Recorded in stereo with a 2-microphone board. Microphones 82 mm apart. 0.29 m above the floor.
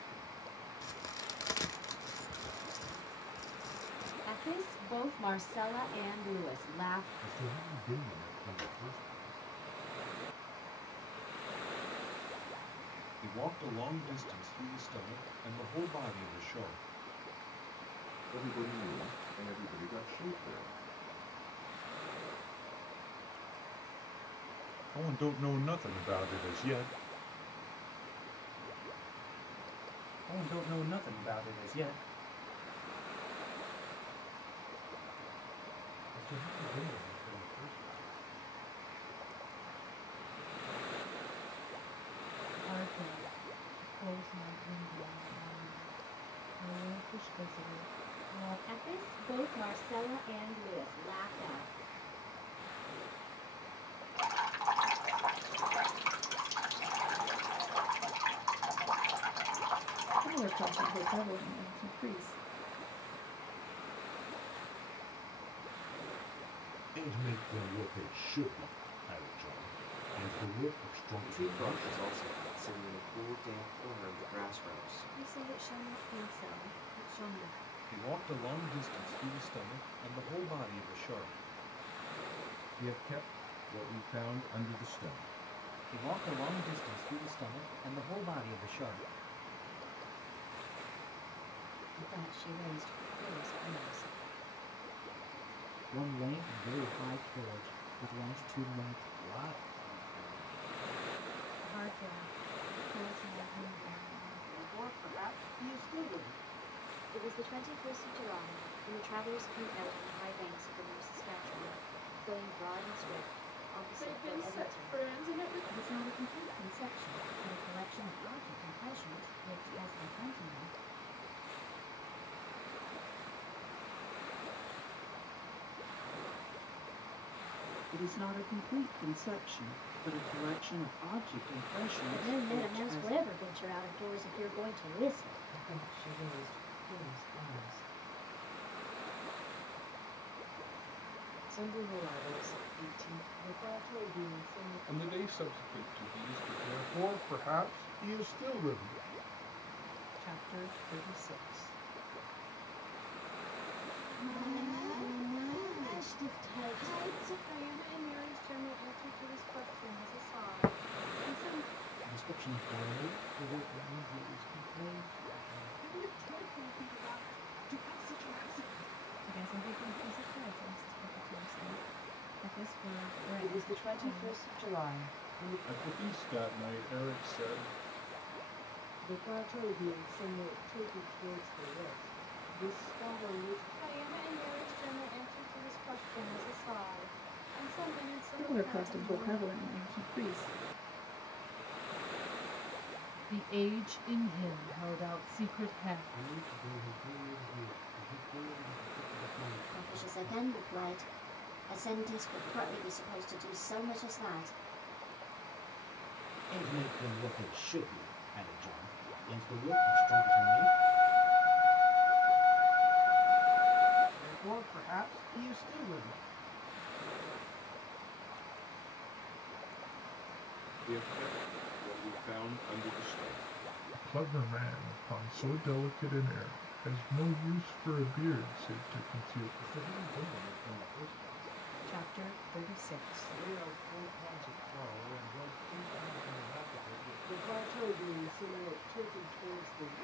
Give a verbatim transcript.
At this, both Marcella and Louis laughed. So how have you been in the first place? He walked a long distance through the stomach and the whole body of the shark. Everybody knew, and everybody got shaped there. Owen don't know nothing about it as yet. Owen don't know nothing about it as yet. So how have you been in the first place? I can close my window and a little fish visitor. Uh, at this, both Marcella and Louis laughed out. Similar questions were prevalent in ancient Greece. And to make them what they should be, added John. And the work of strong tree frog is also hot, sitting in a cool, damp corner of the grass rows. I say it shall not be so. It shall not. He walked a long distance through the stomach and the whole body of the shark. We have kept what we found under the stone. He walked a long distance through the stomach and the whole body of the shark. With that, she raised her closed eyes. One lank and very high carriage with longitudinal what? Arthur, close my window and or perhaps he is still living. It was the twenty-first of July when the travelers camped out on the high banks of the North Saskatchewan, flowing broad and swift, opposite Fort Edmonton. It was not a complete conception, but a collection of object impressions, which, as I come to know, It is not a complete conception, but a collection of object impressions. But then met a mouse whatever venture out of doors if you're going to listen. I thought she raised closed eyes. Sunday arrivals, eighteenth. And the day subsequent to these, but therefore, perhaps, he is still living. Chapter thirty-six. Stiff tight. Tight, Sophia, and Mary's general answer to this question was a sigh. And some description of Gary, the work of Newsreaders complained. It would have dreadful to think about to have such an accident. I guess I'm thinking this is right, Missus Pepperton. At this word, it was the twenty-first of July. At the feast that night, Eric said, the Bartolomean somewhat tilted towards the west. This swallow was Diana and Mary's general answer to this question was a sigh. And some minutes similar customs were prevalent in ancient Greece. The age in him held out secret hands. Confucius again replied, a sentence could partly be supposed to do so much as that. And make them what they should be, added John, and the work of strong determination. Or perhaps he is still living. We have kept what we found under the stone. A clever man upon so delicate an errand has no use for a beard save to conceal it. So he didn't in the first place. Chapter thirty-six. Lay out four pounds of flour and rub three pounds and a half of it with the Bartolomean somewhat tilted towards the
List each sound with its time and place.
0.8 s a crack: 45° left (ahead or behind), 0.6 m
4.2 s a woman speaking: 50° left (ahead or behind), 1.5 m
7.2 s a man speaking: 45° right (ahead or behind), 1.5 m
8.6 s a drawer: 25° right (ahead or behind), 2.5 m
13.2 s a man speaking: centre (ahead or behind), 1.8 m
18.3 s a man speaking: 30° left (ahead or behind), 1.2 m
24.9 s a man speaking: 5° right (ahead or behind), 1.0 m
30.3 s a man speaking: 30° left (ahead or behind), 1.3 m
36.1 s a man speaking: 15° right (ahead or behind), 3 m
42.6 s a woman speaking: 40° left (ahead or behind), 1.6 m
48.7 s a woman speaking: 10° left (ahead or behind), 2.0 m
54.1 s dripping: 40° right (ahead or behind), 2 m
60.2 s a woman speaking: 20° left (ahead or behind), 1.2 m
67.0 s a man speaking: 20° right (ahead or behind), 1.6 m
71.2 s a man speaking: 30° right (ahead or behind), 2.5 m
75.2 s a woman speaking: 15° left (ahead or behind), 0.9 m
77.9 s a man speaking: 10° left (ahead or behind), 0.9 m
82.8 s a man speaking: 45° right (ahead or behind), 1.8 m
85.9 s a man speaking: 20° right (ahead or behind), 1.3 m
92.0 s a woman speaking: 5° right (ahead or behind), 1.2 m
95.9 s a man speaking: 45° right (ahead or behind), 2.5 m
99.2 s a man speaking: 40° right (ahead or behind), 2 m
101.6 s a woman speaking: 25° left (ahead or behind), 1.8 m
104.5 s a man speaking: 25° right (ahead or behind), 2.5 m
107.1 s a woman speaking: 20° right (ahead or behind), 3 m
114.0 s a woman speaking: 20° right (ahead or behind), 2.5 m
115.7 s a woman speaking: 25° right (ahead or behind), 1.4 m
127.9 s a woman speaking: 15° right (ahead or behind), 2.5 m
132.1 s a woman speaking: 10° right (ahead or behind), 2.5 m
135.5 s a woman speaking: 10° left (ahead or behind), 2 m
141.5 s a woman speaking: 10° left (ahead or behind), 1.0 m
143.4 s a woman speaking: 25° right (ahead or behind), 1.2 m
144.9 s a man speaking: 20° left (ahead or behind), 1.0 m
146.6 s a man speaking: 25° right (ahead or behind), 1.0 m
150.2 s a woman speaking: 5° right (ahead or behind), 1.4 m
154.0 s a cupboard door: 45° right (ahead or behind), 2.0 m
157.5 s a woman speaking: 35° right (ahead or behind), 2.5 m
160.6 s tapping: 65° left (ahead or behind), 0.6 m
162.1 s a man speaking: 20° right (ahead or behind), 2 m
163.4 s a man speaking: 45° right (ahead or behind), 2.5 m
165.8 s a man speaking: centre (ahead or behind), 2.5 m
169.3 s a woman speaking: 10° right (ahead or behind), 1.1 m
173.4 s a woman speaking: 20° left (ahead or behind), 1.5 m
175.7 s a man speaking: centre (ahead or behind), 1.0 m
179.0 s a woman speaking: 30° left (ahead or behind), 1.6 m
183.8 s a woman speaking: 35° right (ahead or behind), 2.5 m
188.4 s a woman speaking: centre (ahead or behind), 1.9 m
193.3 s a woman speaking: 10° right (ahead or behind), 1.1 m
196.1 s a man speaking: centre (ahead or behind), 2 m
199.7 s a woman speaking: 40° left (ahead or behind), 1.3 m
206.5 s a man speaking: 15° right (ahead or behind), 1.6 m
209.7 s a flute: 30° left (ahead or behind), 1.6 m
214.2 s a man speaking: 15° left (ahead or behind), 2 m
220.9 s a man speaking: 15° right (ahead or behind), 2.5 m
223.9 s a man speaking: 15° left (ahead or behind), 1.8 m
229.6 s a man speaking: 35° right (ahead or behind), 2.5 m
231.9 s a woman speaking: 10° left (ahead or behind), 1.2 m
233.3 s a man speaking: 15° left (ahead or behind), 1.5 m
237.2 s a woman speaking: 20° right (ahead or behind), 2.0 m